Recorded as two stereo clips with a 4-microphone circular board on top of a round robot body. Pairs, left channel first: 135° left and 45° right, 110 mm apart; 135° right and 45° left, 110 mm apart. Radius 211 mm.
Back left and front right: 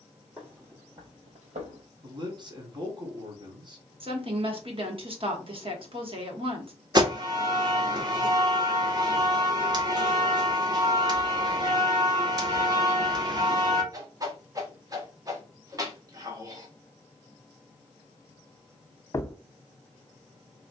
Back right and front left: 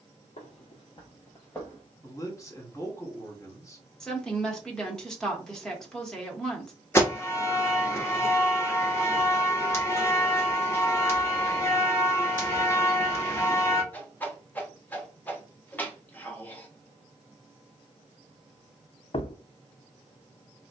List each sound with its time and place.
0.4 s footsteps: 130° right, 0.8 m; by 1.8 s 45° right, 0.8 m
2.0 s a man speaking: 80° right, 2.0 m
4.0 s a woman speaking: 50° right, 1.8 m
7.0 s an alarm: 75° right, 1.5 m
13.9 s a whoosh: 70° right, 1.5 m
19.1 s a thud: 165° right, 0.6 m